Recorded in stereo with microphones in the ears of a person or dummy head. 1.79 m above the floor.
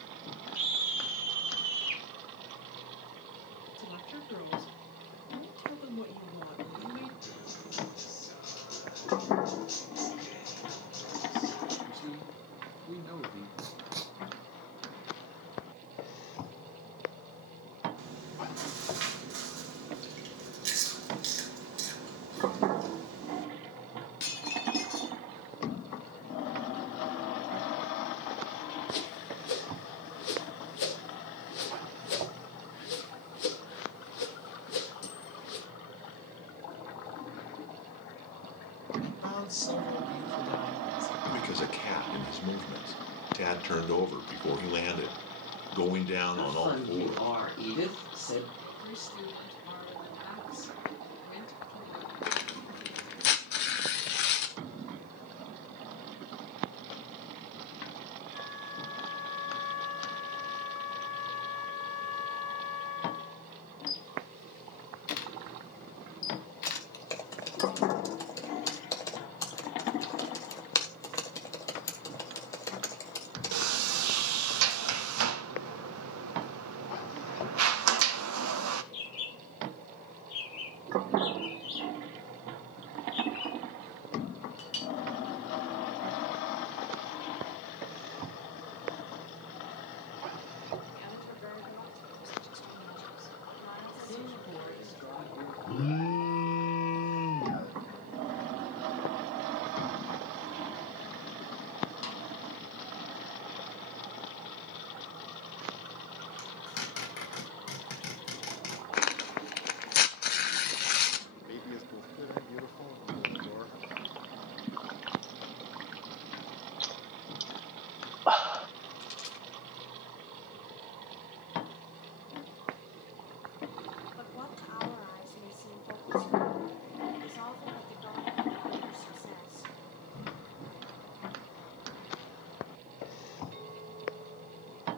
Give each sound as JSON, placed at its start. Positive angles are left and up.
{"t": 0.6, "sound": "a scream", "side_deg": -45, "distance_m": 0.8}
{"t": 3.8, "sound": "a woman speaking", "side_deg": 85, "distance_m": 7.0}
{"t": 7.2, "sound": "a guitar", "side_deg": 75, "distance_m": 7.0}
{"t": 11.9, "sound": "a man speaking", "side_deg": -20, "distance_m": 1.8}
{"t": 13.6, "sound": "writing", "side_deg": -20, "distance_m": 1.1}
{"t": 18.0, "sound": "chewing", "side_deg": -65, "distance_m": 1.7}
{"t": 24.2, "sound": "dishes clattering", "side_deg": 55, "distance_m": 2.5}
{"t": 28.9, "sound": "a whoosh", "side_deg": 60, "distance_m": 1.8}
{"t": 35.0, "sound": "a dropped coin", "side_deg": 80, "distance_m": 7.5}
{"t": 39.0, "sound": "a woman speaking", "side_deg": 75, "distance_m": 6.0}
{"t": 41.3, "sound": "a man speaking", "side_deg": 50, "distance_m": 3.0}
{"t": 46.4, "sound": "a woman speaking", "side_deg": 85, "distance_m": 5.0}
{"t": 48.6, "sound": "a woman speaking", "side_deg": 85, "distance_m": 9.0}
{"t": 52.2, "sound": "tearing paper", "side_deg": 60, "distance_m": 1.1}
{"t": 58.3, "sound": "a flute", "side_deg": 70, "distance_m": 7.0}
{"t": 63.9, "sound": "a camera shutter", "side_deg": 50, "distance_m": 1.3}
{"t": 66.7, "sound": "typing on a keyboard", "side_deg": 20, "distance_m": 1.2}
{"t": 73.5, "sound": "a sliding door", "side_deg": -85, "distance_m": 1.0}
{"t": 78.9, "sound": "a bird", "side_deg": 75, "distance_m": 6.5}
{"t": 84.6, "sound": "a clink", "side_deg": 35, "distance_m": 1.7}
{"t": 90.9, "sound": "a woman speaking", "side_deg": 80, "distance_m": 7.0}
{"t": 94.0, "sound": "a man speaking", "side_deg": 60, "distance_m": 2.5}
{"t": 95.7, "sound": "an alarm", "side_deg": 45, "distance_m": 0.8}
{"t": 102.0, "sound": "a snare drum", "side_deg": 85, "distance_m": 4.0}
{"t": 106.4, "sound": "a zipper", "side_deg": 70, "distance_m": 5.0}
{"t": 108.9, "sound": "tearing paper", "side_deg": 55, "distance_m": 0.6}
{"t": 111.5, "sound": "a man speaking", "side_deg": 65, "distance_m": 0.7}
{"t": 113.2, "sound": "a gasp", "side_deg": -10, "distance_m": 0.6}
{"t": 119.0, "sound": "a pop", "side_deg": 85, "distance_m": 8.0}
{"t": 124.2, "sound": "a woman speaking", "side_deg": 30, "distance_m": 2.0}
{"t": 130.1, "sound": "an explosion", "side_deg": 75, "distance_m": 9.5}
{"t": 133.5, "sound": "a clink", "side_deg": -45, "distance_m": 2.5}